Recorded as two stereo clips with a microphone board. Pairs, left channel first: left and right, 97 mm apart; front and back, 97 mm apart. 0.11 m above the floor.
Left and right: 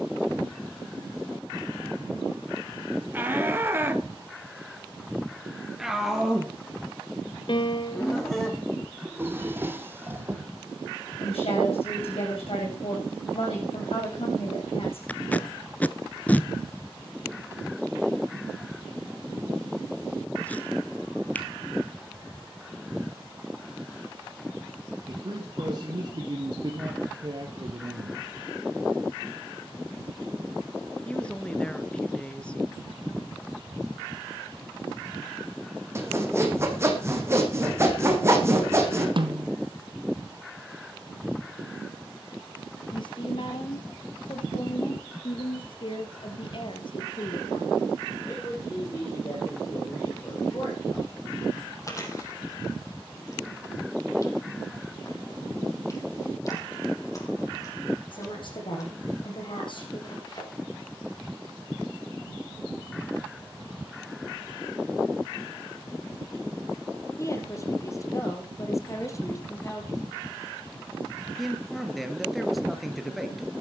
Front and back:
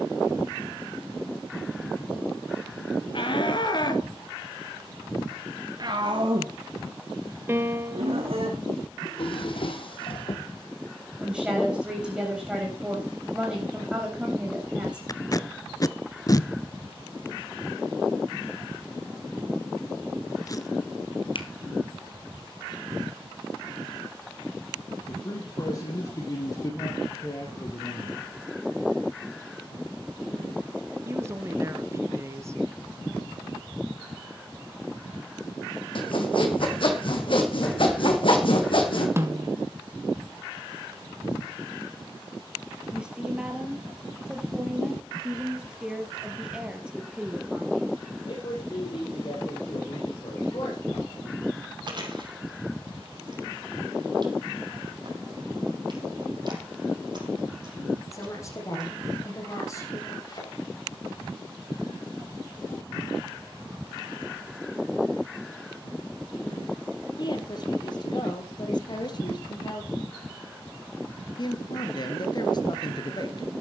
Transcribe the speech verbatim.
And Shadow three together started for running from other company that passed. The first place in these beginnings did not care for the name. He was only there a few days. You see, madam, said Selena, even the spirits of the air take pity upon him. It was easy to get into a ring for a short time. So much the better, and perhaps she will. He had first refused to go, but his parishioners compelled him. He informed them that there was nothing to debate.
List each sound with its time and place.
3.1 s a shout: 20° right, 3 m; by 8.5 s 170° left, 4.5 m
7.5 s a piano: 115° left, 1.0 m
9.1 s a drawer: 25° right, 2 m
11.2 s a woman speaking: 100° left, 7 m
15.1 s tape being pulled: 25° left, 0.7 m
21.4 s a finger snap: 20° left, 2 m
25.1 s a man speaking: 50° right, 3 m
31.1 s a woman speaking: 160° left, 1.4 m
36.0 s sawing: 25° right, 3 m
39.2 s a snare drum: 120° right, 1.8 m
42.9 s a woman speaking: 100° left, 2.5 m
48.3 s a man speaking: 40° left, 5 m
51.8 s chewing: 145° left, 4.5 m
58.1 s a woman speaking: 60° left, 8 m
60.2 s a thud: 45° left, 8.5 m
67.2 s a woman speaking: 35° left, 3.5 m
71.4 s a man speaking: straight ahead, 2.5 m